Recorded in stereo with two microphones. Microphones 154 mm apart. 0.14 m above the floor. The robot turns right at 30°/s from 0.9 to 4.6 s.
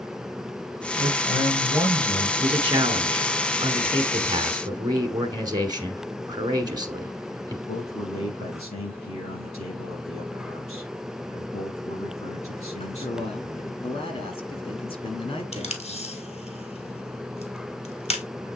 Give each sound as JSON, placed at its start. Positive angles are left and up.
{"t": 1.0, "sound": "a man speaking", "azimuth_deg": -20, "distance_m": 3.0}
{"t": 2.4, "sound": "a man speaking", "azimuth_deg": -120, "distance_m": 1.2}
{"t": 7.7, "sound": "a man speaking", "side_deg": 45, "distance_m": 5.0}
{"t": 12.8, "sound": "a man speaking", "side_deg": 35, "distance_m": 1.5}
{"t": 15.5, "sound": "tape being pulled", "side_deg": 45, "distance_m": 1.3}